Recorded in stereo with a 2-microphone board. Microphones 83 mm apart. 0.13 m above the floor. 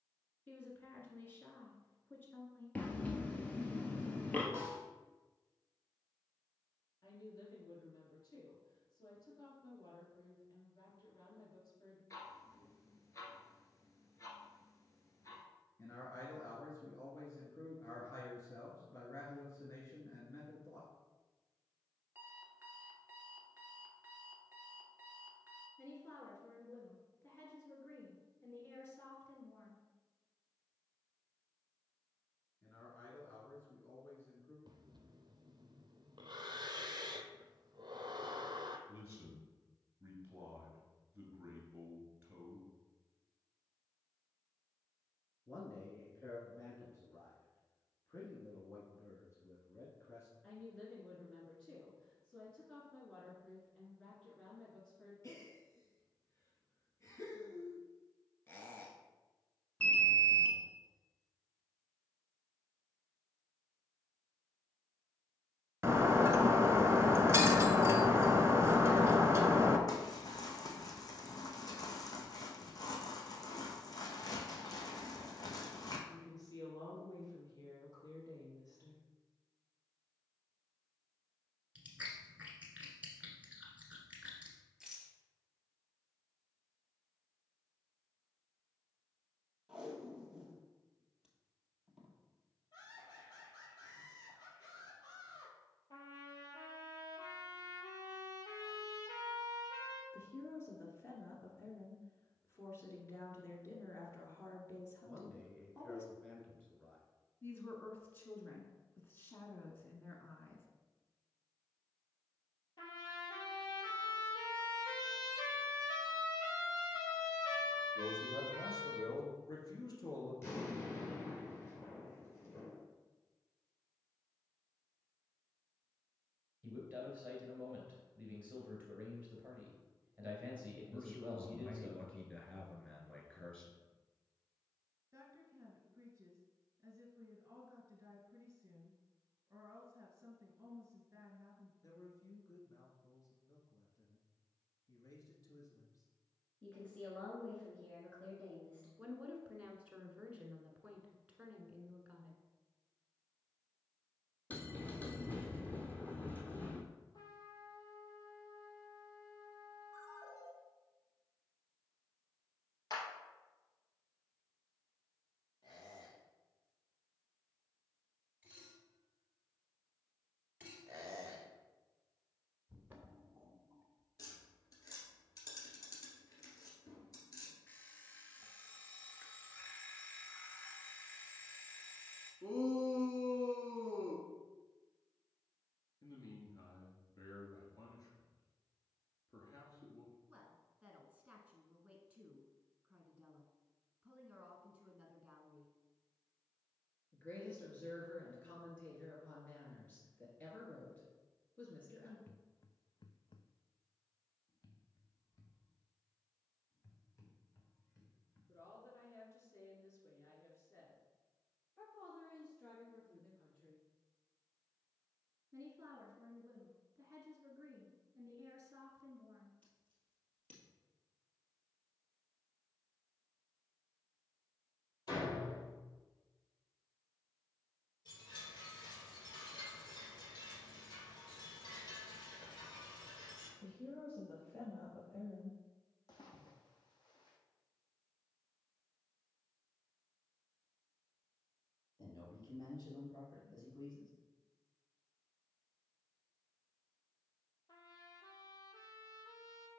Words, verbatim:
She was apparently shy, which only I knew Living would remember too, so I took off my waterproof and wrapped it around my books for a In our idle hours, we always improve our higher selves by ratiocination and mental thought. many flowers were in bloom, the hedges were green, and the air soft and warm. In our idle hours, we always improve. "Listen," replied the great old toad. One day a pair of bantams arrived, pretty little white birds with red crests. I knew Living would remember too, so I took off my waterproof and wrapped it around my books for a You can see a long way from here on a clear day, mister. The heroes of the Fena of Erin, before sitting down to their dinner after a hard day's hunting, One day a pair always... of bantams arrived. These were Earth children with shadows in their eyes. Those who have passed the bill refuse to allow. He whipped out of sight in a moment, leaving Silver to arrange the party, and I fancy it was as well he did so. Lucky to have a man like Carson. Doctor Camp preaches as if we had all got to die pretty soon, or else have something almost as bad happen. There were a few good mouthfuls of milk left in it. He raised it to his lips. You can see a long way from here on a clear day, mister. One would have pronounced her a virgin on the point of turning into a goddess. In the meantime, bear thy punishment. Perhaps it will... Well, that old statue will wait too, cried Adela, pulling her off into another gallery. The greatest observer and commentator upon manners that ever wrote was Mister Emily. But all that I have to say in this way I have said. Our father is driving her through the country. Many flowers were in bloom, the hedges were green, and the air soft and warm. The heroes of the Fena of Erin. Then nobody can manage his own property as he pleases?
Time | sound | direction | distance
0.5 | a woman speaking | 25° left (ahead or behind) | 1.7 m
2.8 | breathing | 20° left (ahead or behind) | 1.2 m
4.5 | a snare drum | 30° right (ahead or behind) | 1.6 m
7.0 | a woman speaking | 55° left (ahead or behind) | 2.5 m
12.1 | ticking | 40° left (ahead or behind) | 1.3 m
15.8 | a man speaking | 35° left (ahead or behind) | 1.4 m
22.1 | an alarm clock | 30° right (ahead or behind) | 0.9 m
25.8 | a woman speaking | 30° left (ahead or behind) | 2.5 m
32.6 | a man speaking | 25° left (ahead or behind) | 1.6 m
34.7 | breathing | 65° right (ahead or behind) | 0.7 m
38.9 | a man speaking | 25° right (ahead or behind) | 2.0 m
45.5 | a man speaking | 35° left (ahead or behind) | 1.3 m
50.4 | a woman speaking | 10° left (ahead or behind) | 1.7 m
55.2 | a gasp | 40° left (ahead or behind) | 2.5 m
58.5 | a squeak | 25° left (ahead or behind) | 1.0 m
59.8 | an alarm | 15° left (ahead or behind) | 1.1 m
65.8 | breaking glass | 30° right (ahead or behind) | 0.8 m
69.9 | crumpling | 50° left (ahead or behind) | 1.1 m
76.1 | a woman speaking | 50° left (ahead or behind) | 2.5 m
81.8 | chewing | 20° right (ahead or behind) | 1.4 m
84.8 | a rattle | 10° right (ahead or behind) | 1.5 m
89.7 | tape being pulled | 10° right (ahead or behind) | 1.4 m
92.7 | laughter | 55° left (ahead or behind) | 3 m
95.9 | a trumpet | 50° left (ahead or behind) | 1.1 m
100.1 | a woman speaking | 35° left (ahead or behind) | 1.6 m
105.0 | a man speaking | 15° left (ahead or behind) | 1.9 m
107.4 | a woman speaking | 25° left (ahead or behind) | 1.3 m
112.8 | a trumpet | 65° left (ahead or behind) | 2.0 m
118.0 | a man speaking | 55° left (ahead or behind) | 2 m
120.4 | an explosion | 30° left (ahead or behind) | 2.5 m
126.6 | a man speaking | 20° right (ahead or behind) | 2.5 m
130.9 | a man speaking | 15° left (ahead or behind) | 2.5 m
135.1 | a woman speaking | 35° right (ahead or behind) | 1.6 m
141.8 | a man speaking | 45° left (ahead or behind) | 1.6 m
146.6 | a woman speaking | 15° left (ahead or behind) | 1.5 m
149.0 | a woman speaking | 15° right (ahead or behind) | 1.1 m
154.5 | a bell | 20° left (ahead or behind) | 0.8 m
157.1 | a trumpet | 50° left (ahead or behind) | 1.3 m
159.9 | a ringtone | 40° left (ahead or behind) | 1.4 m
162.9 | a clap | 45° left (ahead or behind) | 2 m
165.6 | a squeak | 65° left (ahead or behind) | 2.5 m
168.4 | dishes clattering | 20° right (ahead or behind) | 1.7 m
170.9 | a squeak | 35° right (ahead or behind) | 1.5 m
172.7 | footsteps | 25° right (ahead or behind) | 1.9 m
174.2 | tapping | 45° left (ahead or behind) | 1.9 m
177.7 | an alarm clock | 25° left (ahead or behind) | 0.7 m
182.4 | a shout | 15° left (ahead or behind) | 1.2 m
186.0 | a man speaking | 50° left (ahead or behind) | 1.7 m
190.3 | a woman speaking | 15° right (ahead or behind) | 1.3 m
197.1 | a woman speaking | 20° left (ahead or behind) | 2.5 m
202.3 | footsteps | 25° left (ahead or behind) | 0.6 m
208.5 | a woman speaking | 35° left (ahead or behind) | 1.9 m
211.8 | a woman speaking | 15° left (ahead or behind) | 2.5 m
215.5 | a woman speaking | 35° right (ahead or behind) | 2.0 m
219.6 | scissors | 15° left (ahead or behind) | 2 m
225.1 | a door slam | 55° left (ahead or behind) | 3 m
228.1 | a chime | 65° left (ahead or behind) | 3 m
233.6 | a woman speaking | 20° left (ahead or behind) | 3 m
236.1 | a splash | 65° left (ahead or behind) | 1.4 m
242.0 | a man speaking | 60° left (ahead or behind) | 2.5 m
247.7 | a trumpet | 50° left (ahead or behind) | 0.8 m